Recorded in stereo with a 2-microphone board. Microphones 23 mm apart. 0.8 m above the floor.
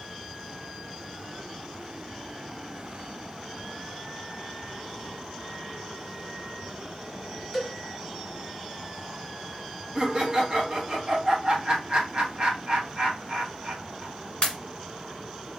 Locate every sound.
7.5 s a cowbell: 5° right (ahead or behind), 1.7 m
9.9 s laughter: 40° right (ahead or behind), 0.8 m
14.4 s a pop: 35° left (ahead or behind), 1.4 m